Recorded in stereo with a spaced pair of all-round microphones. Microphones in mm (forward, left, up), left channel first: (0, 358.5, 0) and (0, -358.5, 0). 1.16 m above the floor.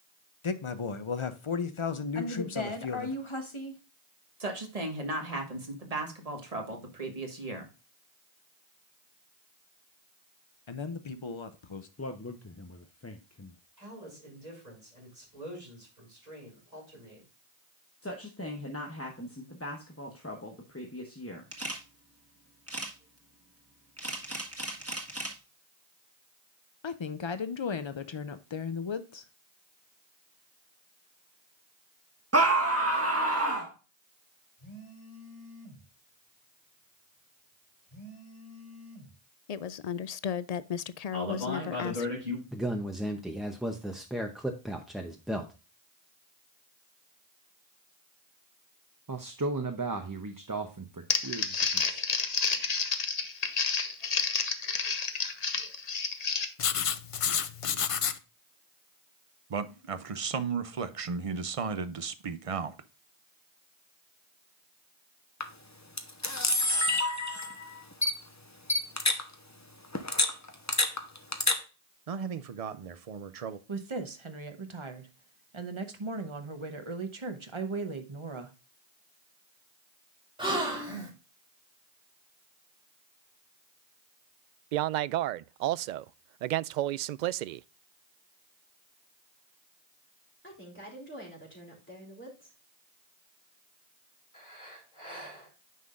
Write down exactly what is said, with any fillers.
Dick, my boy, we'll have forty thousand new Under troops the bed, on the field. Are you hussy? Such a thing had not happened since the basketball trouble the previous year. And then the people at the post... Blood looked at him with a faint kindle. Callous indifference and explosions from strain alternate. Such a thing had not happened since the basketball trouble the previous year. I think I'd enjoy another turn up there in the woods. It was understood that Mister Carroll was never asked. The, the gun was empty, as was the spare clip pouch at his belt. While strolling about, he reached often for twigs. But after some reflection, he decided to speak out. Not having forgotten their former trouble. With this, Henriette retired, and the next morning on her way to early church, I waylaid Nora. Be on thy guard, also, against holy simplicity. I think I'd enjoy another turn up there in the woods.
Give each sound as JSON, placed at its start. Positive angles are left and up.
{"t": 0.4, "sound": "a man speaking", "side_deg": 45, "distance_m": 0.7}
{"t": 2.1, "sound": "a woman speaking", "side_deg": 40, "distance_m": 1.3}
{"t": 4.4, "sound": "a woman speaking", "side_deg": -60, "distance_m": 1.7}
{"t": 10.7, "sound": "a man speaking", "side_deg": 45, "distance_m": 0.6}
{"t": 12.0, "sound": "a man speaking", "side_deg": 25, "distance_m": 0.5}
{"t": 13.8, "sound": "a man speaking", "side_deg": -85, "distance_m": 6.0}
{"t": 18.0, "sound": "a woman speaking", "side_deg": 20, "distance_m": 1.0}
{"t": 21.5, "sound": "a camera shutter", "side_deg": -20, "distance_m": 1.6}
{"t": 26.8, "sound": "a woman speaking", "side_deg": 45, "distance_m": 0.5}
{"t": 32.3, "sound": "a scream", "side_deg": -20, "distance_m": 1.6}
{"t": 34.6, "sound": "a phone buzzing", "side_deg": 55, "distance_m": 3.0}
{"t": 39.5, "sound": "a woman speaking", "side_deg": 65, "distance_m": 0.6}
{"t": 41.1, "sound": "a man speaking", "side_deg": -80, "distance_m": 5.5}
{"t": 42.5, "sound": "a man speaking", "side_deg": 0, "distance_m": 0.6}
{"t": 49.1, "sound": "a man speaking", "side_deg": -30, "distance_m": 0.8}
{"t": 51.1, "sound": "crumpling", "side_deg": 65, "distance_m": 0.9}
{"t": 56.6, "sound": "writing", "side_deg": 55, "distance_m": 0.5}
{"t": 59.5, "sound": "a man speaking", "side_deg": -50, "distance_m": 0.7}
{"t": 65.4, "sound": "a camera shutter", "side_deg": 25, "distance_m": 0.8}
{"t": 72.1, "sound": "a man speaking", "side_deg": -60, "distance_m": 0.6}
{"t": 73.7, "sound": "a woman speaking", "side_deg": -45, "distance_m": 1.0}
{"t": 80.4, "sound": "a gasp", "side_deg": -5, "distance_m": 2.5}
{"t": 84.7, "sound": "a man speaking", "side_deg": -90, "distance_m": 0.5}
{"t": 90.4, "sound": "a woman speaking", "side_deg": 15, "distance_m": 3.5}
{"t": 94.3, "sound": "breathing", "side_deg": 75, "distance_m": 2.5}